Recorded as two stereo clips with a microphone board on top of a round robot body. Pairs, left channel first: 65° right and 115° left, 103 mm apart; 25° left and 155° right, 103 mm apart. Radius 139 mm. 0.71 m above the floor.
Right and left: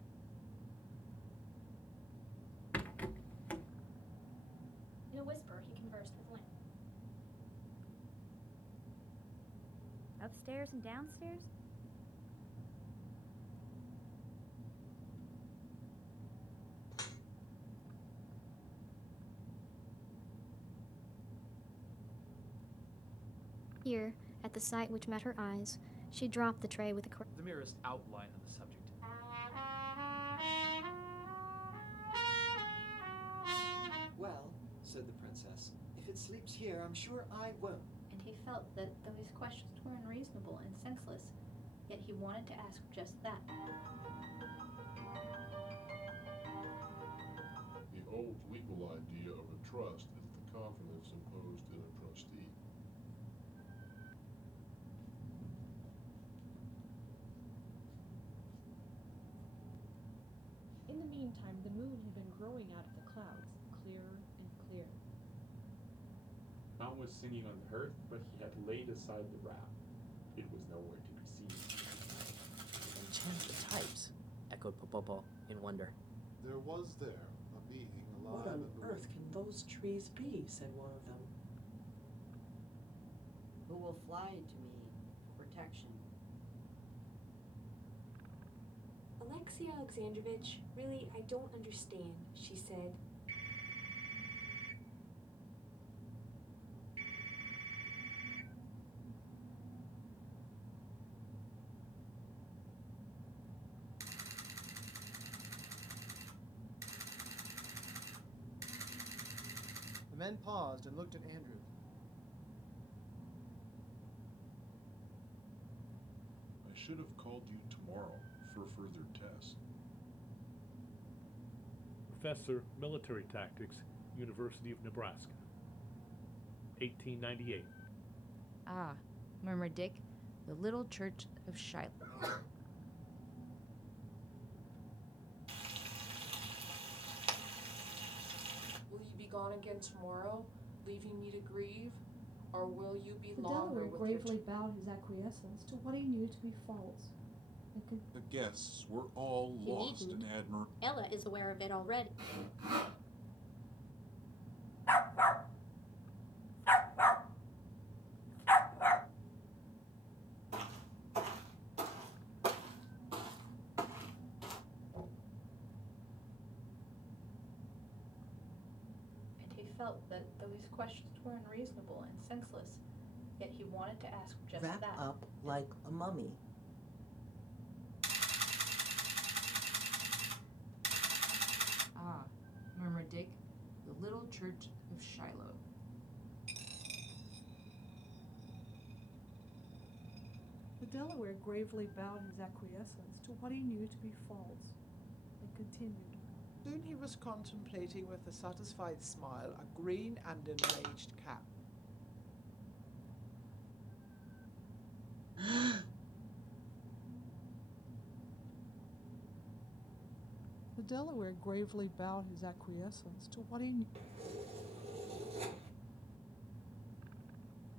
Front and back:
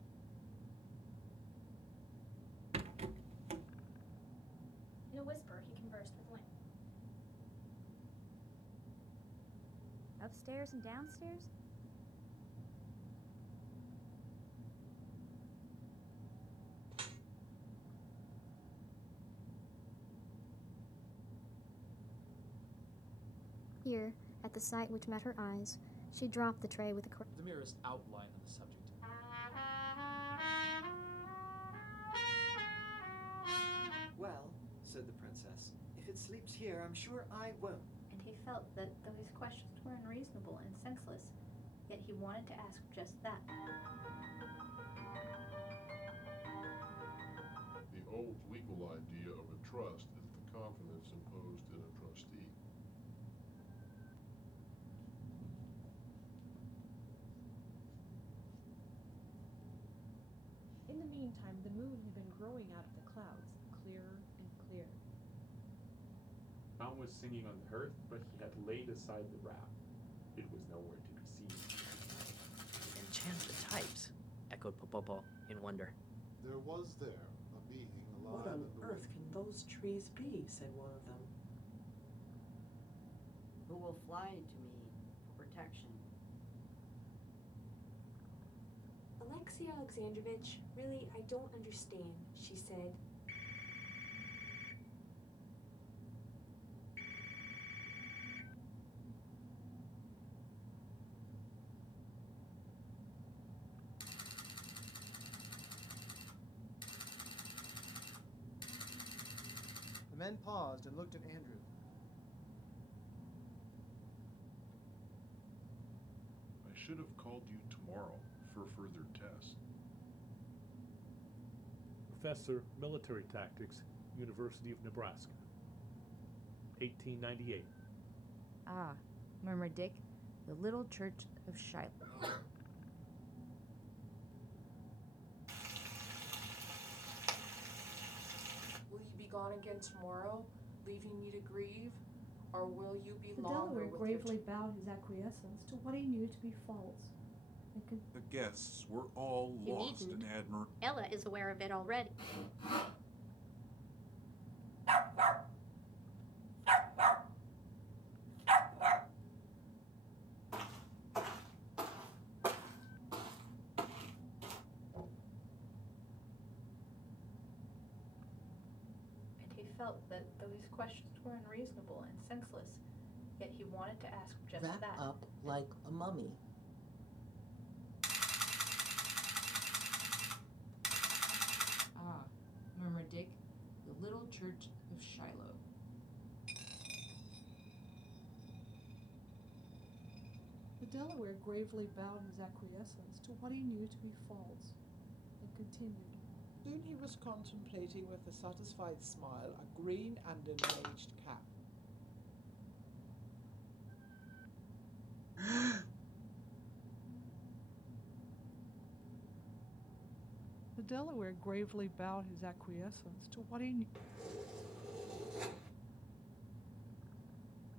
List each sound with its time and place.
2.7 s a rattle: 145° right, 1.0 m
5.1 s a woman speaking: 85° left, 5.5 m
10.2 s a woman speaking: 170° left, 0.7 m
16.9 s dripping: 125° right, 1.3 m
23.9 s a woman speaking: 15° left, 0.6 m
27.3 s a man speaking: 175° right, 1.3 m
29.0 s a trumpet: 70° left, 4 m
34.2 s a man speaking: 135° left, 2.5 m
38.1 s a woman speaking: 90° left, 3 m
43.5 s a piano: 95° left, 3.5 m
47.9 s a man speaking: 105° left, 3 m
54.9 s footsteps: 150° right, 1.0 m; by 61.9 s 65° left, 4.5 m
60.9 s a woman speaking: 150° left, 0.8 m
66.8 s a man speaking: 120° left, 2.5 m
71.5 s crumpling: 70° left, 3.5 m
73.0 s a man speaking: 100° left, 0.7 m
76.4 s a man speaking: 155° left, 2.0 m
78.3 s a woman speaking: 90° left, 3 m
83.7 s a man speaking: 100° left, 2 m
89.2 s a woman speaking: 80° left, 3.5 m
93.3 s a phone ringing: 90° left, 4.5 m
104.0 s a camera shutter: 60° left, 3 m
110.1 s a man speaking: 70° left, 1.0 m
116.6 s a man speaking: 130° left, 1.6 m
122.1 s a man speaking: 125° right, 0.6 m
128.7 s a woman speaking: 160° right, 0.5 m
132.0 s a sneeze: 170° left, 2 m
135.5 s frying: 140° left, 2 m
138.9 s a woman speaking: 140° left, 2.5 m
143.4 s a woman speaking: 140° left, 1.4 m
148.1 s a man speaking: 140° left, 1.2 m
149.7 s a woman speaking: 80° right, 1.2 m
152.2 s sawing: 70° left, 4.5 m
154.9 s a dog barking: 140° right, 1.0 m
160.5 s footsteps: 110° left, 3 m; by 164.6 s 155° right, 1.3 m
164.9 s knocking: 155° left, 2 m
169.4 s a woman speaking: 95° left, 4.5 m
174.5 s a woman speaking: 175° left, 1.5 m
178.0 s a camera shutter: 115° left, 3.5 m
181.9 s a woman speaking: 60° left, 2.5 m
186.5 s a dropped coin: 120° left, 1.5 m
190.8 s a woman speaking: 130° right, 1.5 m
196.7 s a woman speaking: 160° right, 1.2 m
200.6 s crushing: 105° left, 0.7 m
205.4 s a gasp: 140° left, 0.9 m
210.8 s a woman speaking: 50° right, 0.6 m
213.9 s keys jangling: 120° left, 2 m